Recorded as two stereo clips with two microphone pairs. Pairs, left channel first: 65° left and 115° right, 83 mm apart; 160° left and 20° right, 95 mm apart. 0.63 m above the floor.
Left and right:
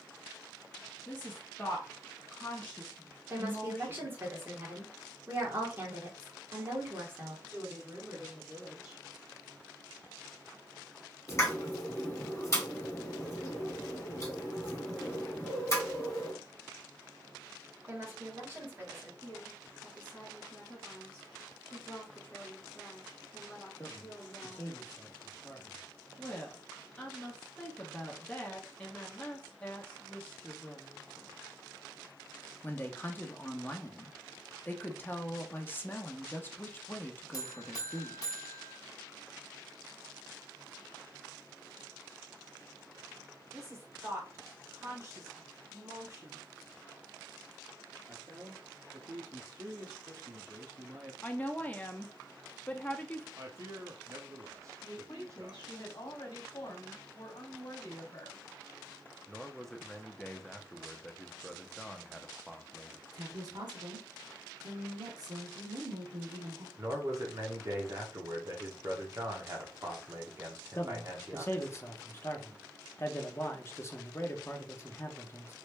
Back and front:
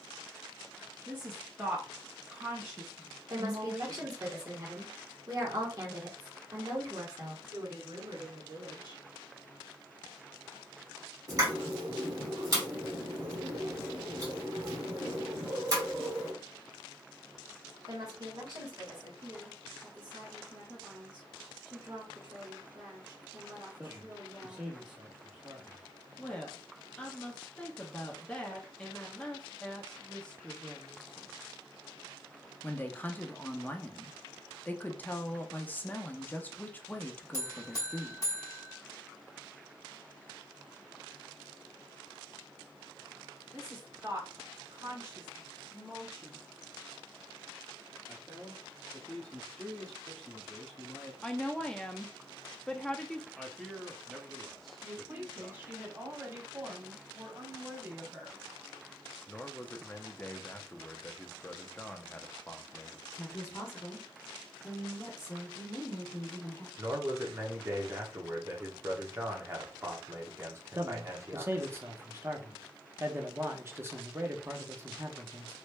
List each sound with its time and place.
1.1 s a woman speaking: 25° left, 1.0 m
3.3 s a woman speaking: 60° right, 1.7 m
7.5 s a woman speaking: 40° right, 2 m
11.3 s a pop: 20° left, 1.9 m
17.9 s a woman speaking: 65° right, 2.5 m
19.2 s a woman speaking: 5° left, 1.5 m
23.8 s a man speaking: 35° left, 1.1 m
26.2 s a woman speaking: 105° left, 0.8 m
32.6 s a woman speaking: 105° left, 0.6 m
37.3 s a buzzer: 105° left, 1.0 m
43.5 s a woman speaking: 70° right, 2.5 m
48.1 s a man speaking: 125° right, 0.8 m
51.2 s a woman speaking: 90° left, 0.5 m
53.4 s a man speaking: 115° right, 0.6 m
54.8 s a woman speaking: 35° left, 1.4 m
59.3 s a man speaking: 140° left, 0.5 m
63.1 s a woman speaking: 145° right, 1.5 m
66.8 s a man speaking: 75° right, 1.0 m
70.8 s a man speaking: 30° left, 0.7 m